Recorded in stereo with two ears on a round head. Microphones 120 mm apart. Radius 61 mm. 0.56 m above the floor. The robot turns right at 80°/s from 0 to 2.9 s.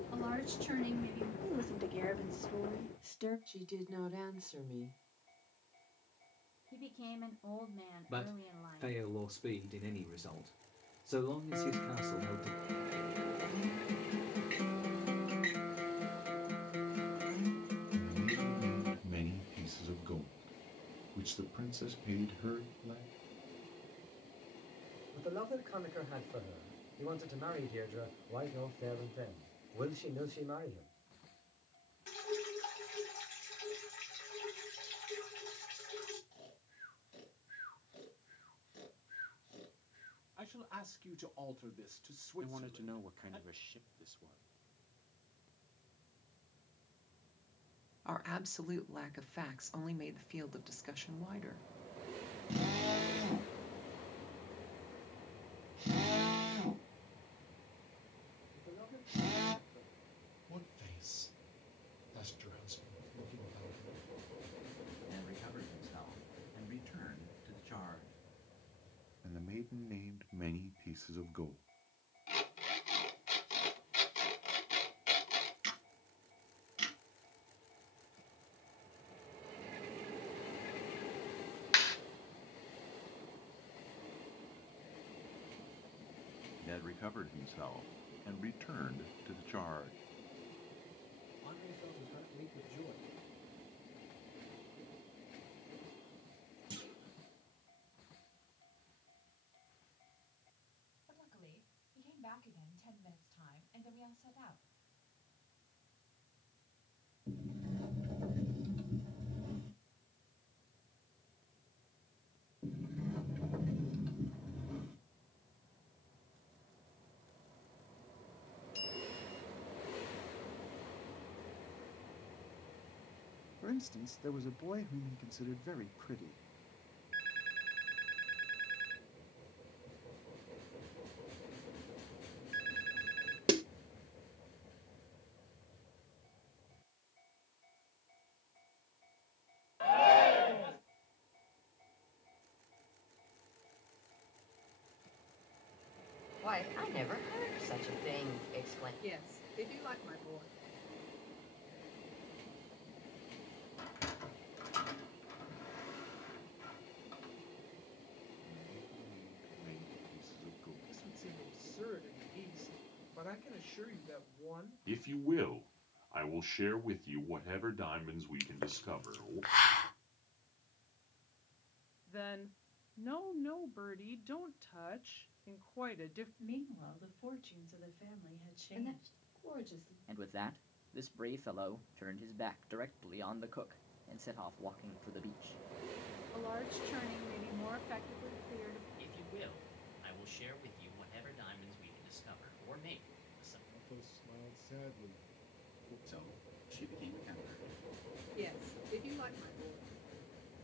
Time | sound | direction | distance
0.1 | a woman speaking | 170° right | 4 m
1.4 | a woman speaking | 30° right | 1.0 m
3.5 | a woman speaking | 10° right (ahead or behind) | 1.7 m
6.7 | a woman speaking | 30° left (ahead or behind) | 1.4 m
8.1 | a man speaking | 5° left (ahead or behind) | 1.4 m
11.5 | a guitar | 10° right (ahead or behind) | 1.8 m
17.9 | a man speaking | 35° right (ahead or behind) | 2.5 m
25.1 | a man speaking | 20° right (ahead or behind) | 2 m
32.1 | dripping | 55° left (ahead or behind) | 2 m
36.3 | snoring | 55° left (ahead or behind) | 3.5 m
40.4 | a man speaking | 15° right (ahead or behind) | 1.0 m
42.4 | a man speaking | 35° right (ahead or behind) | 0.7 m
48.0 | a woman speaking | centre (ahead or behind) | 1.1 m
52.5 | a drill | 40° right (ahead or behind) | 1.9 m
58.5 | a man speaking | 50° left (ahead or behind) | 1.8 m
60.5 | a man speaking | 45° left (ahead or behind) | 4 m
65.0 | a man speaking | 30° left (ahead or behind) | 2.5 m
69.2 | a man speaking | 15° right (ahead or behind) | 0.6 m
72.3 | an alarm clock | 60° left (ahead or behind) | 2 m
75.6 | a camera shutter | 40° right (ahead or behind) | 2.0 m
81.7 | a clap | 25° left (ahead or behind) | 2.5 m
86.6 | a man speaking | 15° left (ahead or behind) | 0.6 m
91.4 | a man speaking | 45° left (ahead or behind) | 3 m
96.7 | a clunk | 30° right (ahead or behind) | 1.0 m
101.1 | a woman speaking | 35° left (ahead or behind) | 3.5 m
107.3 | a sliding door | 30° right (ahead or behind) | 2 m
112.6 | a sliding door | 5° right (ahead or behind) | 2 m
118.7 | a bell | 50° left (ahead or behind) | 3 m
123.6 | a man speaking | 25° left (ahead or behind) | 0.6 m
127.1 | a phone ringing | 60° right (ahead or behind) | 1.3 m
133.5 | a snare drum | 35° right (ahead or behind) | 0.7 m
139.8 | a shout | 60° left (ahead or behind) | 2.5 m
146.4 | a woman speaking | 5° left (ahead or behind) | 1.8 m
149.0 | a woman speaking | 5° left (ahead or behind) | 1.8 m
153.8 | a sliding door | 20° left (ahead or behind) | 1.0 m
158.4 | a man speaking | 25° left (ahead or behind) | 1.2 m
160.9 | a woman speaking | 5° left (ahead or behind) | 2 m
164.9 | a man speaking | 25° right (ahead or behind) | 1.5 m
168.4 | a pop | 55° left (ahead or behind) | 0.7 m
172.1 | a woman speaking | 15° left (ahead or behind) | 0.6 m
176.4 | a woman speaking | 70° left (ahead or behind) | 2.5 m
178.8 | a woman speaking | 60° left (ahead or behind) | 2.5 m
180.1 | a man speaking | 20° right (ahead or behind) | 0.6 m
186.3 | a woman speaking | 10° right (ahead or behind) | 1.0 m
189.0 | a man speaking | 70° left (ahead or behind) | 3.5 m
193.7 | a man speaking | 50° left (ahead or behind) | 2 m
196.1 | a man speaking | 60° left (ahead or behind) | 3.5 m
198.4 | a woman speaking | 40° right (ahead or behind) | 1.3 m